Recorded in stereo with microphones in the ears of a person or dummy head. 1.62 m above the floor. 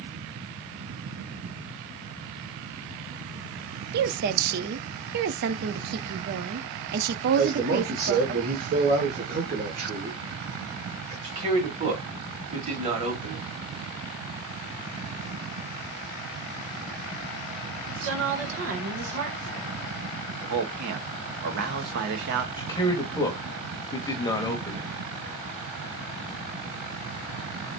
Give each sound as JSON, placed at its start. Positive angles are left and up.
{"t": 3.9, "sound": "a woman speaking", "side_deg": -55, "distance_m": 0.5}
{"t": 7.3, "sound": "a man speaking", "side_deg": -55, "distance_m": 1.5}
{"t": 11.2, "sound": "a man speaking", "side_deg": -35, "distance_m": 1.9}
{"t": 17.9, "sound": "a woman speaking", "side_deg": -75, "distance_m": 1.6}
{"t": 20.4, "sound": "a man speaking", "side_deg": -60, "distance_m": 1.1}
{"t": 22.6, "sound": "a man speaking", "side_deg": 25, "distance_m": 0.8}